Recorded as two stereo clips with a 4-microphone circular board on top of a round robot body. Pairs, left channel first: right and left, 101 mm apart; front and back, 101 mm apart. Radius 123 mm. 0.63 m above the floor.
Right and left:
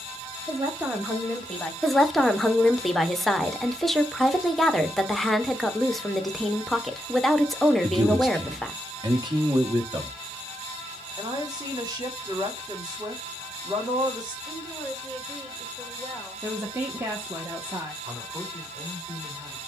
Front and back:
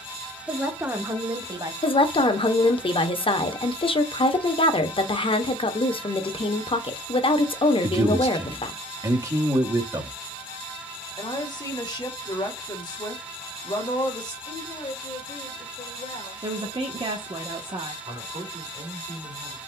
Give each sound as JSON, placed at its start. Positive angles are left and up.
{"t": 0.5, "sound": "a woman speaking", "azimuth_deg": 105, "distance_m": 1.1}
{"t": 1.8, "sound": "a woman speaking", "azimuth_deg": -5, "distance_m": 0.8}
{"t": 7.8, "sound": "a man speaking", "azimuth_deg": 130, "distance_m": 1.2}
{"t": 11.2, "sound": "a woman speaking", "azimuth_deg": 40, "distance_m": 1.9}
{"t": 14.5, "sound": "a woman speaking", "azimuth_deg": 0, "distance_m": 1.2}
{"t": 16.4, "sound": "a woman speaking", "azimuth_deg": 155, "distance_m": 1.0}
{"t": 18.1, "sound": "a man speaking", "azimuth_deg": 155, "distance_m": 2.5}